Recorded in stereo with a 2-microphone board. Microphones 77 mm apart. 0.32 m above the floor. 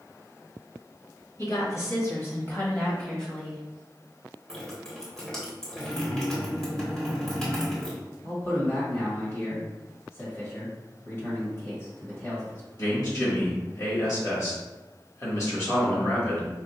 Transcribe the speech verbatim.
He got the scissors and cut it out carefully. I'll put him back now, my dear, said Fisher, returning the case to the tails of his... James Jimmy, A S S, and Mister Solomon Rapid.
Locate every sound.
1.4 s a woman speaking: 45° left (ahead or behind), 1.9 m; by 3.6 s centre (ahead or behind), 1.4 m
4.5 s dripping: 5° left (ahead or behind), 1.4 m
8.2 s a man speaking: 30° left (ahead or behind), 1.7 m
12.8 s a man speaking: 45° left (ahead or behind), 1.5 m